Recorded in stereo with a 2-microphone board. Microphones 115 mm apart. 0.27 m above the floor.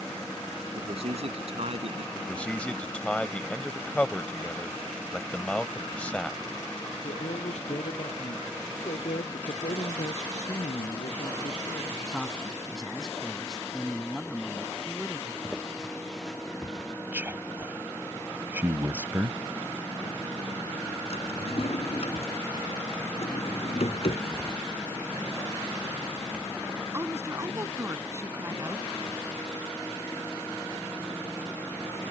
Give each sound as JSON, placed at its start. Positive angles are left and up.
{"t": 0.8, "sound": "a man speaking", "side_deg": -65}
{"t": 2.1, "sound": "a man speaking", "side_deg": 10}
{"t": 7.0, "sound": "a man speaking", "side_deg": 80}
{"t": 12.1, "sound": "a man speaking", "side_deg": 0}
{"t": 15.4, "sound": "footsteps", "side_deg": 0}
{"t": 17.1, "sound": "a man speaking", "side_deg": -20}
{"t": 21.1, "sound": "a drawer", "side_deg": 65}
{"t": 24.3, "sound": "a door slam", "side_deg": -10}
{"t": 26.9, "sound": "a woman speaking", "side_deg": -25}